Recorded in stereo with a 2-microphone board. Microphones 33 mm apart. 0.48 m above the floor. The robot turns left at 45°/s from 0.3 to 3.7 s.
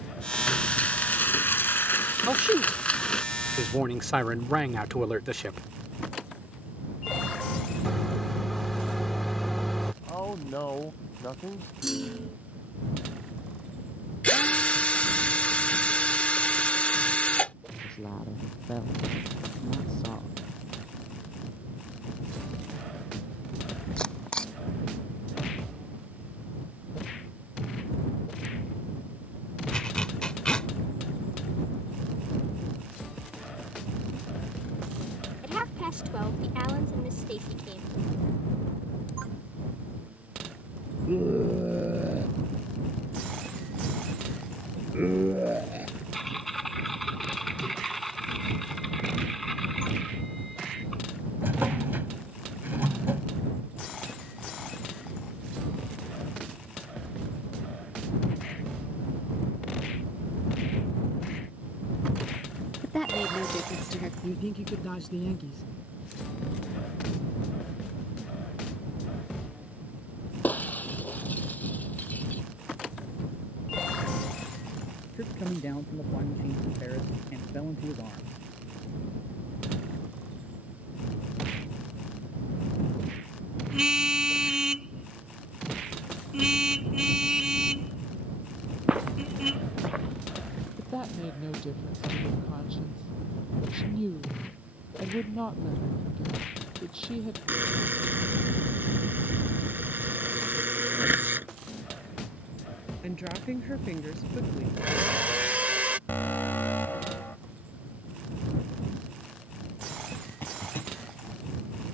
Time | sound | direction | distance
0.5 | dishes clattering | 150° left | ?
2.3 | a man speaking | 105° right | ?
7.8 | a microwave | 5° left (ahead or behind) | ?
10.0 | a man speaking | 75° left (ahead or behind) | ?
11.8 | a clunk | 15° right (ahead or behind) | ?
14.2 | a drill | 40° left (ahead or behind) | ?
17.8 | a man speaking | 25° left (ahead or behind) | ?
24.0 | a camera shutter | 25° left (ahead or behind) | ?
29.7 | a zipper | 30° left (ahead or behind) | ?
35.4 | a woman speaking | 35° right (ahead or behind) | ?
41.1 | a scream | 55° right (ahead or behind) | ?
46.1 | typing on a keyboard | centre (ahead or behind) | ?
51.4 | a drawer | 75° right (ahead or behind) | ?
62.8 | a woman speaking | 10° left (ahead or behind) | ?
64.2 | a man speaking | 15° left (ahead or behind) | ?
70.4 | breaking glass | 55° left (ahead or behind) | ?
75.1 | a man speaking | 75° left (ahead or behind) | ?
83.7 | a car horn | 20° right (ahead or behind) | ?
88.9 | footsteps | 30° right (ahead or behind) | ?
90.8 | a woman speaking | 25° right (ahead or behind) | ?
97.5 | a buzzer | 70° right (ahead or behind) | ?
103.0 | a woman speaking | 15° right (ahead or behind) | ?
104.8 | a blender | 50° right (ahead or behind) | ?
106.1 | an alarm | 75° left (ahead or behind) | ?
110.3 | a zipper | 75° left (ahead or behind) | ?